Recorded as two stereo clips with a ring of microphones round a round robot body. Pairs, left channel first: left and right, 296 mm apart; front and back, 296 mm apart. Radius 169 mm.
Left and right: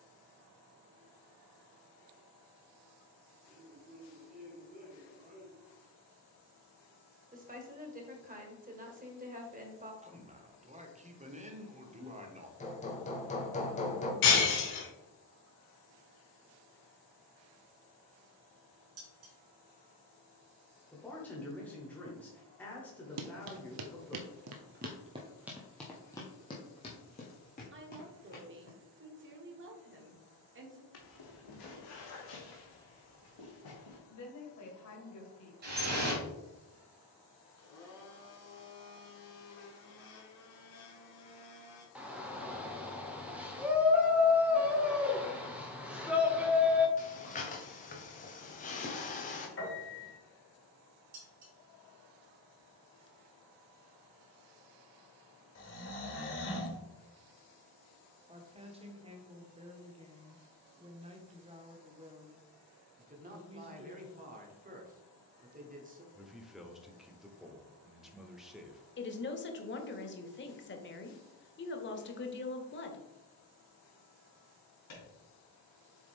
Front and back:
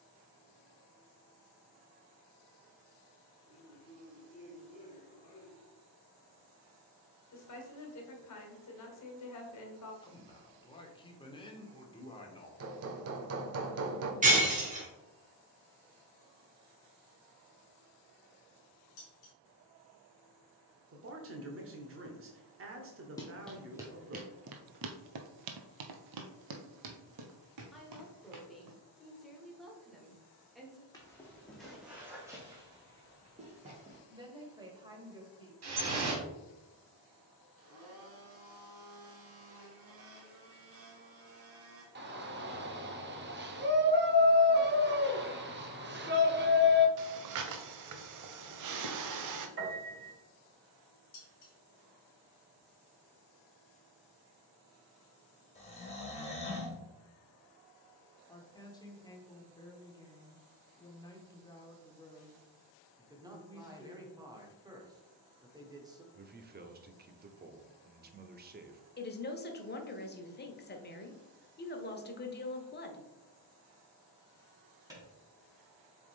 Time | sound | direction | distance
3.5 | a man speaking | 50° right | 1.7 m
7.3 | a woman speaking | 30° right | 1.8 m
10.0 | a man speaking | 55° right | 1.1 m
12.6 | hammering | 155° left | 0.9 m
14.2 | breaking glass | 115° left | 1.9 m
19.0 | dishes clattering | 45° right | 3 m
20.9 | a man speaking | 170° left | 1.2 m
23.2 | running footsteps | 80° right | 0.9 m
27.7 | a woman speaking | 90° right | 1.4 m
30.9 | footsteps | 80° left | 1.9 m
34.1 | a woman speaking | 105° left | 2 m
35.6 | dripping | 145° right | 2 m
37.6 | a blender | 135° left | 2.0 m
42.0 | a shout | 175° right | 1.2 m
47.0 | breathing | 155° left | 0.9 m
49.6 | a piano | 140° left | 2.5 m
51.1 | dishes clattering | 60° right | 3 m
55.5 | snoring | 65° left | 2.0 m
58.3 | a woman speaking | 55° right | 1.1 m
63.0 | a man speaking | 115° right | 1.3 m
66.1 | a man speaking | straight behind | 0.8 m
69.0 | a woman speaking | 50° left | 1.2 m
74.9 | a clap | 100° left | 3.5 m